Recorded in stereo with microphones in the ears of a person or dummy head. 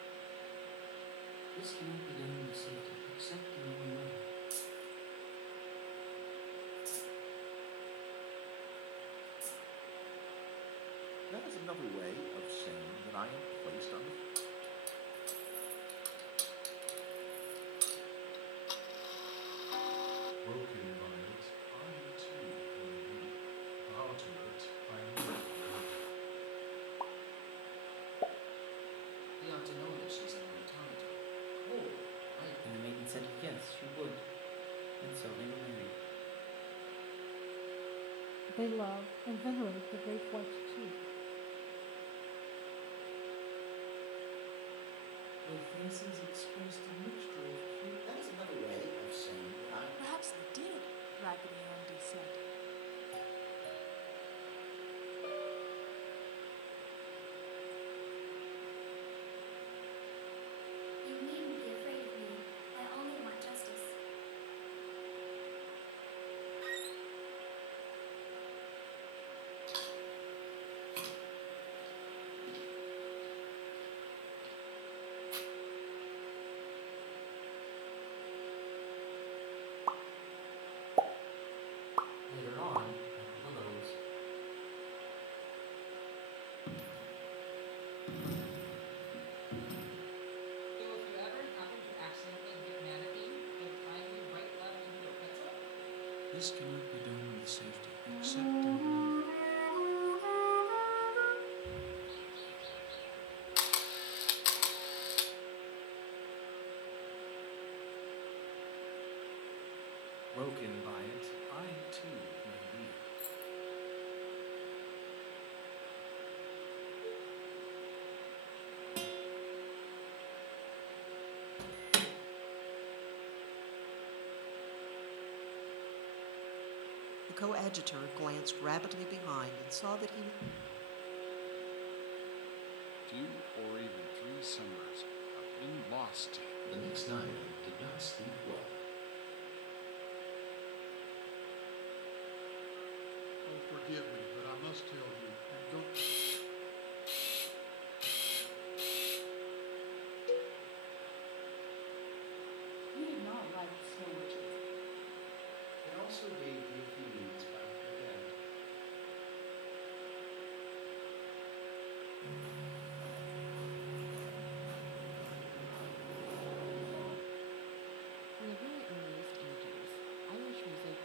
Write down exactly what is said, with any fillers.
This cannot be done in the city, except in one way. That is another way of saying that I am placed on the... Broken by it, I too will be. Bow to it, I know. We ought to know that she's an automaton. Oh, right. And the maiden said yes, she would. And so they were married. They love and venerate the great white chief. Their faces expressed a mixture of cute. That is another way of saying I. Perhaps they did, Raggedy Andy said. You needn't be afraid of me. I only want justice. Later on, at Willow's, so if you ever happen to accidentally hit Manaphy and kindly write that into your pencil? This cannot be done with safety, except in one. Broken by it, I too may be. The coadjutor glanced rapidly behind and saw that he... Two or even three summers have been lost. The next night I did not sleep well. Oh, forgive me, but I must tell you, and don't... You did not like the Snow Witches. They also gave me feelings about her dead. In the very earliest ages, Irish music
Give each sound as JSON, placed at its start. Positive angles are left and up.
{"t": 1.6, "sound": "a man speaking", "side_deg": 5, "distance_m": 4.0}
{"t": 4.5, "sound": "crumpling", "side_deg": -35, "distance_m": 4.0}
{"t": 11.3, "sound": "a man speaking", "side_deg": -10, "distance_m": 0.8}
{"t": 14.3, "sound": "keys jangling", "side_deg": -55, "distance_m": 1.8}
{"t": 18.3, "sound": "ticking", "side_deg": 60, "distance_m": 0.7}
{"t": 20.4, "sound": "a man speaking", "side_deg": -70, "distance_m": 5.0}
{"t": 25.2, "sound": "a splash", "side_deg": 10, "distance_m": 1.1}
{"t": 27.0, "sound": "a pop", "side_deg": 20, "distance_m": 0.8}
{"t": 29.4, "sound": "a man speaking", "side_deg": -65, "distance_m": 5.5}
{"t": 32.6, "sound": "a man speaking", "side_deg": -15, "distance_m": 1.8}
{"t": 38.5, "sound": "a woman speaking", "side_deg": 10, "distance_m": 0.7}
{"t": 45.5, "sound": "a woman speaking", "side_deg": -35, "distance_m": 2.5}
{"t": 48.0, "sound": "a man speaking", "side_deg": -30, "distance_m": 6.0}
{"t": 50.0, "sound": "a woman speaking", "side_deg": -70, "distance_m": 1.0}
{"t": 53.1, "sound": "a doorbell", "side_deg": -20, "distance_m": 7.0}
{"t": 55.2, "sound": "a piano", "side_deg": 50, "distance_m": 2.0}
{"t": 61.0, "sound": "a woman speaking", "side_deg": -50, "distance_m": 4.0}
{"t": 66.6, "sound": "a squeak", "side_deg": -50, "distance_m": 0.8}
{"t": 69.7, "sound": "chewing", "side_deg": -50, "distance_m": 2.5}
{"t": 75.3, "sound": "a zipper", "side_deg": -25, "distance_m": 2.0}
{"t": 79.9, "sound": "a pop", "side_deg": -20, "distance_m": 0.6}
{"t": 82.3, "sound": "a man speaking", "side_deg": -10, "distance_m": 7.0}
{"t": 86.7, "sound": "a dropped coin", "side_deg": 55, "distance_m": 1.5}
{"t": 90.8, "sound": "a woman speaking", "side_deg": -55, "distance_m": 5.5}
{"t": 96.3, "sound": "a man speaking", "side_deg": -70, "distance_m": 1.5}
{"t": 98.1, "sound": "a flute", "side_deg": -55, "distance_m": 1.5}
{"t": 101.6, "sound": "a bird", "side_deg": -20, "distance_m": 3.5}
{"t": 103.6, "sound": "a camera shutter", "side_deg": 60, "distance_m": 1.1}
{"t": 110.3, "sound": "a man speaking", "side_deg": 0, "distance_m": 1.2}
{"t": 113.2, "sound": "keys jangling", "side_deg": 45, "distance_m": 1.2}
{"t": 117.0, "sound": "a cowbell", "side_deg": 5, "distance_m": 5.5}
{"t": 119.0, "sound": "a guitar", "side_deg": -35, "distance_m": 0.6}
{"t": 121.6, "sound": "an alarm", "side_deg": -70, "distance_m": 1.7}
{"t": 127.3, "sound": "a woman speaking", "side_deg": -85, "distance_m": 0.9}
{"t": 130.4, "sound": "a thud", "side_deg": -40, "distance_m": 4.5}
{"t": 133.1, "sound": "a man speaking", "side_deg": 45, "distance_m": 0.5}
{"t": 136.7, "sound": "a man speaking", "side_deg": -40, "distance_m": 3.5}
{"t": 143.5, "sound": "a man speaking", "side_deg": 80, "distance_m": 1.4}
{"t": 145.9, "sound": "a camera shutter", "side_deg": 50, "distance_m": 2.0}
{"t": 150.3, "sound": "a cowbell", "side_deg": 85, "distance_m": 0.8}
{"t": 152.9, "sound": "a woman speaking", "side_deg": 25, "distance_m": 2.5}
{"t": 155.8, "sound": "a man speaking", "side_deg": -65, "distance_m": 5.5}
{"t": 162.2, "sound": "footsteps", "side_deg": -25, "distance_m": 5.5}
{"t": 168.4, "sound": "a woman speaking", "side_deg": -65, "distance_m": 0.7}